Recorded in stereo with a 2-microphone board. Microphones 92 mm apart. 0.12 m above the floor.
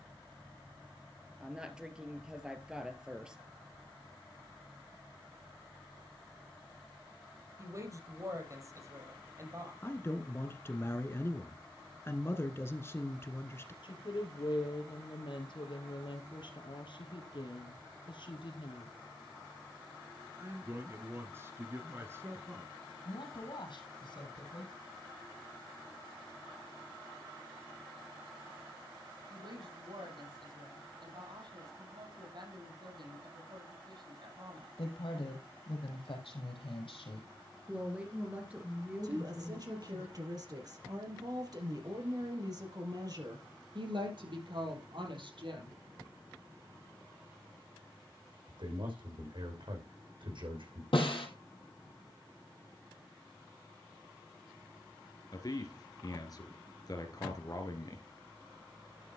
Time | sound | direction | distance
1.4 | a woman speaking | 5° right (ahead or behind) | 2 m
7.6 | a woman speaking | 35° right (ahead or behind) | 3.5 m
9.8 | a man speaking | 30° left (ahead or behind) | 1.3 m
13.8 | a woman speaking | 60° left (ahead or behind) | 3 m
20.4 | a man speaking | 25° right (ahead or behind) | 1.5 m
23.1 | a man speaking | 55° left (ahead or behind) | 4.5 m
29.3 | a woman speaking | 60° right (ahead or behind) | 5.5 m
34.8 | a woman speaking | 75° left (ahead or behind) | 3.5 m
37.7 | a woman speaking | 15° right (ahead or behind) | 2 m
39.0 | a woman speaking | 45° right (ahead or behind) | 3.5 m
43.8 | a woman speaking | 60° right (ahead or behind) | 4 m
48.5 | a man speaking | 65° right (ahead or behind) | 6 m
50.9 | a snare drum | 70° left (ahead or behind) | 3 m
55.3 | a man speaking | 45° left (ahead or behind) | 2.5 m